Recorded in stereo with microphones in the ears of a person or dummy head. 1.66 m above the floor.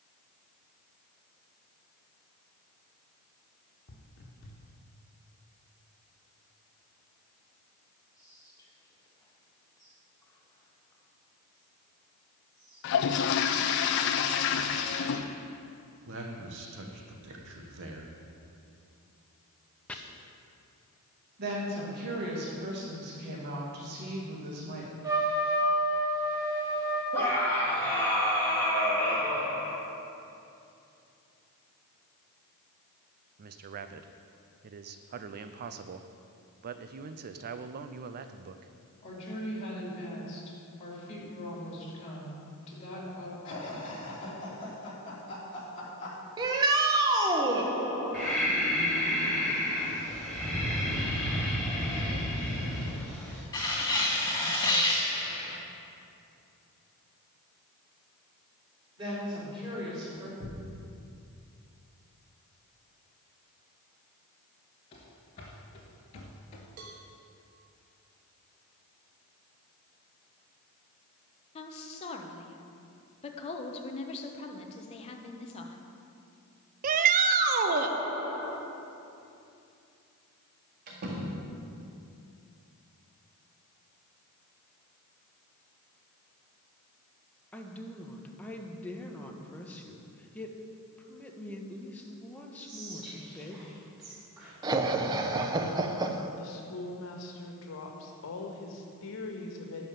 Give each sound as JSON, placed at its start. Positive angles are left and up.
{"t": 3.9, "sound": "footsteps", "side_deg": 40, "distance_m": 2.0}
{"t": 8.1, "sound": "whispering", "side_deg": 15, "distance_m": 1.8}
{"t": 12.8, "sound": "a toilet flushing", "side_deg": 65, "distance_m": 0.7}
{"t": 16.1, "sound": "a man speaking", "side_deg": -65, "distance_m": 1.7}
{"t": 19.9, "sound": "chopping", "side_deg": 5, "distance_m": 0.7}
{"t": 21.4, "sound": "a woman speaking", "side_deg": -55, "distance_m": 2.5}
{"t": 25.0, "sound": "a trumpet", "side_deg": -15, "distance_m": 1.3}
{"t": 27.1, "sound": "a scream", "side_deg": 10, "distance_m": 3.5}
{"t": 33.4, "sound": "a man speaking", "side_deg": -50, "distance_m": 0.6}
{"t": 39.0, "sound": "a woman speaking", "side_deg": 35, "distance_m": 5.0}
{"t": 43.5, "sound": "laughter", "side_deg": 35, "distance_m": 4.5}
{"t": 46.4, "sound": "a shout", "side_deg": -25, "distance_m": 1.2}
{"t": 48.1, "sound": "breathing", "side_deg": 0, "distance_m": 3.0}
{"t": 53.5, "sound": "tearing paper", "side_deg": 15, "distance_m": 2.5}
{"t": 59.0, "sound": "a woman speaking", "side_deg": -25, "distance_m": 5.0}
{"t": 60.4, "sound": "a thud", "side_deg": 5, "distance_m": 1.6}
{"t": 64.9, "sound": "running footsteps", "side_deg": 20, "distance_m": 1.7}
{"t": 66.8, "sound": "a cowbell", "side_deg": -45, "distance_m": 1.4}
{"t": 71.5, "sound": "a woman speaking", "side_deg": 35, "distance_m": 1.3}
{"t": 76.8, "sound": "a shout", "side_deg": -45, "distance_m": 0.9}
{"t": 80.9, "sound": "a door slam", "side_deg": -50, "distance_m": 1.9}
{"t": 87.5, "sound": "a woman speaking", "side_deg": 10, "distance_m": 1.4}
{"t": 92.7, "sound": "whispering", "side_deg": -20, "distance_m": 5.5}
{"t": 94.6, "sound": "laughter", "side_deg": -20, "distance_m": 1.2}
{"t": 96.4, "sound": "a woman speaking", "side_deg": 75, "distance_m": 1.8}